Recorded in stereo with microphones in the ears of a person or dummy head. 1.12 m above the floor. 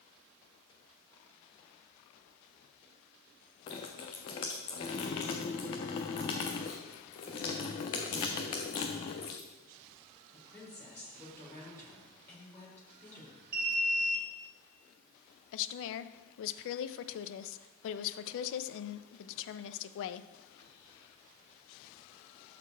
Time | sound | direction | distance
3.7 | dripping | 20° left (ahead or behind) | 0.6 m
10.3 | a woman speaking | 10° left (ahead or behind) | 4 m
13.5 | an alarm | 50° right (ahead or behind) | 1.2 m
15.5 | a woman speaking | 75° left (ahead or behind) | 0.6 m